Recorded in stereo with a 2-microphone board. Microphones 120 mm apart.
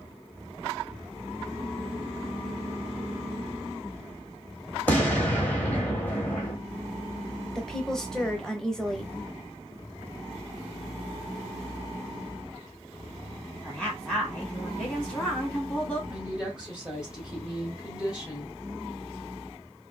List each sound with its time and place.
4.9 s an explosion: 15° left (ahead or behind), 1.9 m
7.5 s a woman speaking: 5° left (ahead or behind), 1.0 m
13.6 s a woman speaking: 10° left (ahead or behind), 2 m
16.1 s a woman speaking: 10° right (ahead or behind), 1.3 m